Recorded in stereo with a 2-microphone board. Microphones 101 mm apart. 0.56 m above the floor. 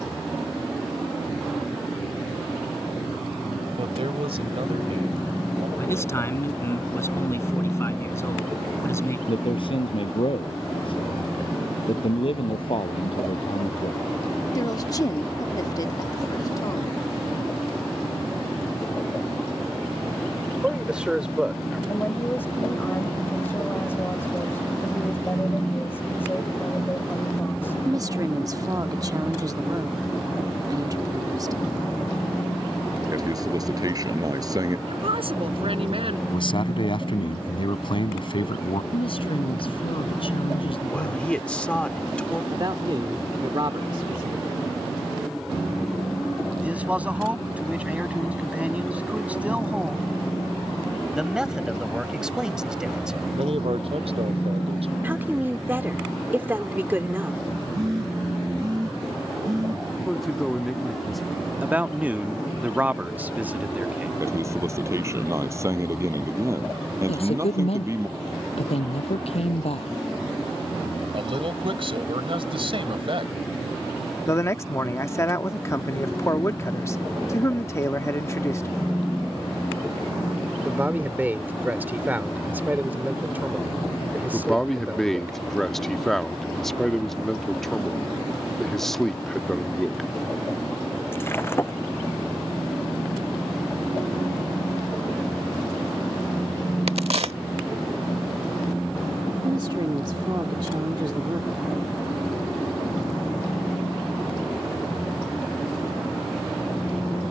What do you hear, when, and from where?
3.8 s a man speaking: 75° right (ahead or behind)
5.8 s a man speaking: 25° left (ahead or behind)
9.3 s a man speaking: 60° left (ahead or behind)
14.6 s a woman speaking: 35° left (ahead or behind)
20.5 s a man speaking: 10° right (ahead or behind)
21.9 s a woman speaking: 20° left (ahead or behind)
27.9 s a woman speaking: 40° right (ahead or behind)
33.1 s a man speaking: 40° right (ahead or behind)
34.9 s a woman speaking: 65° right (ahead or behind)
36.3 s a man speaking: 55° left (ahead or behind)
38.9 s a woman speaking: 60° left (ahead or behind)
40.9 s a man speaking: 10° left (ahead or behind)
42.5 s a man speaking: 50° right (ahead or behind)
46.6 s a man speaking: 15° right (ahead or behind)
51.1 s a man speaking: 5° right (ahead or behind)
53.3 s a man speaking: 70° right (ahead or behind)
55.0 s a woman speaking: 20° right (ahead or behind)
57.7 s a phone buzzing: 40° right (ahead or behind)
60.0 s a man speaking: centre (ahead or behind)
61.6 s a man speaking: 15° right (ahead or behind)
64.2 s a man speaking: 30° right (ahead or behind)
67.1 s a woman speaking: 80° left
71.1 s a man speaking: 65° right (ahead or behind)
74.3 s a man speaking: 25° left (ahead or behind)
80.7 s a man speaking: 20° right (ahead or behind)
84.3 s a man speaking: 5° left (ahead or behind)
91.1 s breaking glass: 25° left (ahead or behind)
96.9 s a crack: 85° right
99.4 s a woman speaking: 45° right (ahead or behind)